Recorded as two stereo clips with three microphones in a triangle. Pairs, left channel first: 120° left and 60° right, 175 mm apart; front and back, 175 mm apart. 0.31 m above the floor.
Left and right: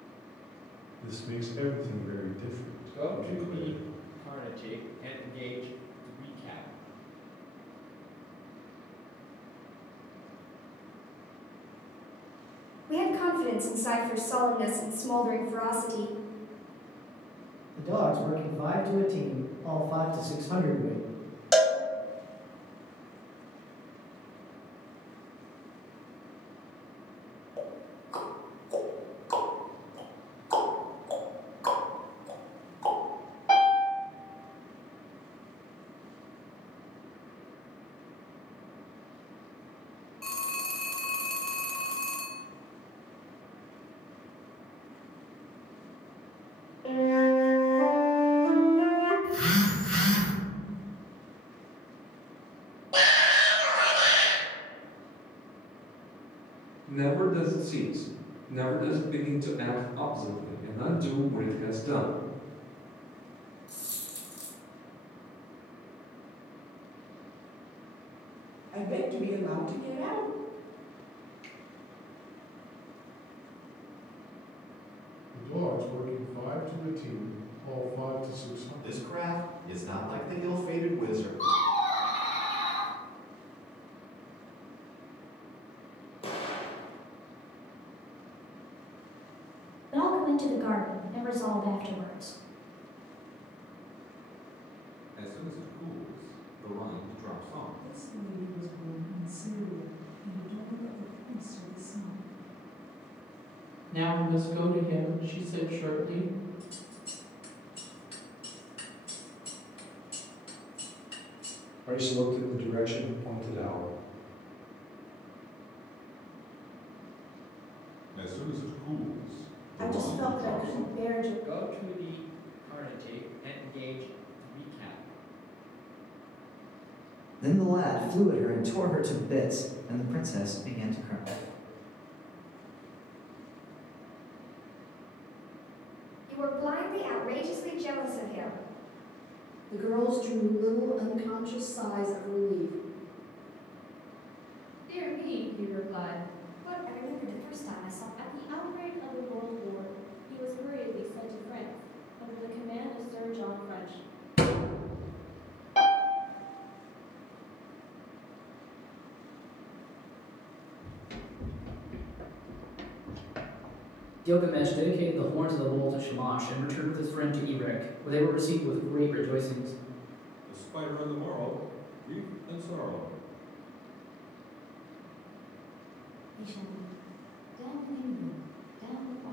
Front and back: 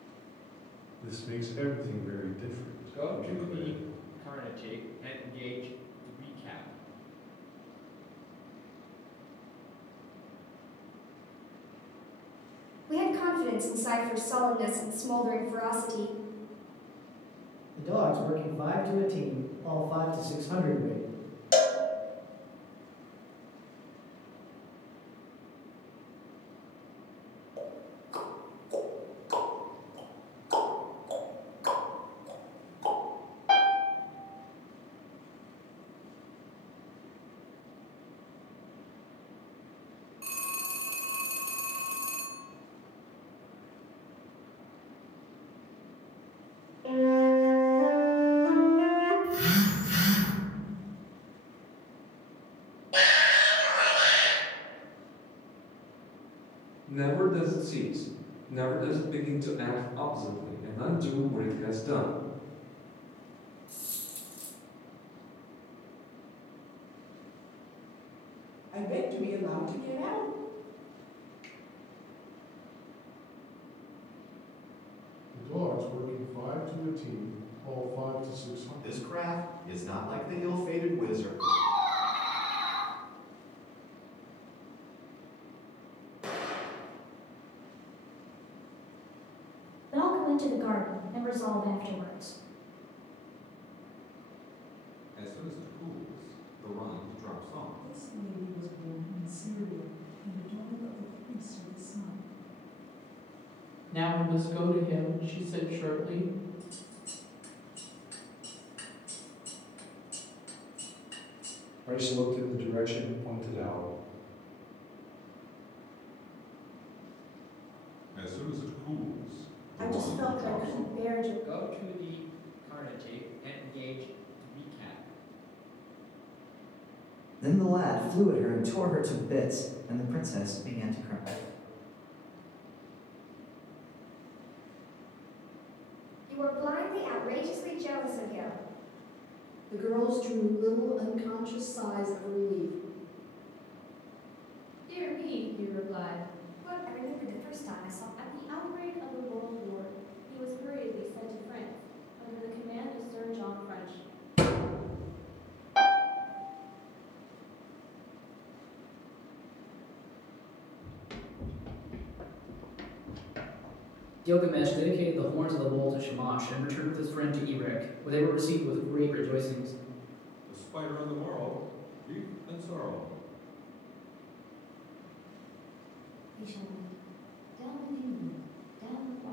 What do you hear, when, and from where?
1.0 s a man speaking: 40° right, 0.9 m
2.9 s a man speaking: 80° left, 1.9 m
12.9 s a woman speaking: 175° left, 0.9 m
17.8 s a man speaking: 115° right, 1.0 m
21.5 s a cowbell: 30° left, 0.5 m
27.6 s ticking: 165° right, 0.8 m
33.5 s a piano: 55° left, 1.8 m
40.2 s a phone ringing: 155° right, 0.5 m
46.9 s a flute: 150° left, 0.6 m
49.2 s a phone buzzing: 35° left, 0.8 m
52.9 s a shout: straight ahead, 1.1 m
56.9 s a man speaking: 50° right, 1.5 m
63.7 s a dropped coin: 100° left, 1.3 m
68.7 s a woman speaking: 130° right, 1.0 m
71.4 s a finger snap: 145° left, 1.1 m
75.3 s a man speaking: 115° left, 1.8 m
78.8 s a man speaking: 80° right, 1.6 m
81.4 s laughter: 100° left, 1.2 m
86.2 s an explosion: 100° left, 0.5 m
89.9 s a woman speaking: 35° left, 0.9 m
95.2 s a man speaking: 10° right, 1.2 m
97.8 s a woman speaking: 135° right, 2.0 m
103.9 s a woman speaking: 80° right, 1.4 m
106.6 s scissors: 70° left, 1.1 m
111.9 s a man speaking: 140° right, 1.5 m
118.2 s a man speaking: 95° right, 1.8 m
119.8 s a woman speaking: 155° left, 0.9 m
121.4 s a man speaking: 5° right, 0.9 m
127.4 s a man speaking: 50° left, 0.8 m
131.3 s a snare drum: 65° right, 1.8 m
136.3 s a woman speaking: 155° right, 1.3 m
139.7 s a woman speaking: 80° left, 1.8 m
144.9 s a woman speaking: 55° right, 1.8 m
146.9 s a woman speaking: 110° right, 1.4 m
148.2 s a woman speaking: 130° left, 1.3 m
154.4 s a thud: 140° left, 1.0 m
155.8 s a piano: 90° left, 0.8 m
160.8 s running footsteps: 90° right, 1.2 m; by 164.8 s 55° left, 1.2 m
164.2 s a man speaking: 160° left, 1.0 m
170.4 s a man speaking: 100° right, 1.1 m
176.4 s a woman speaking: 110° right, 1.5 m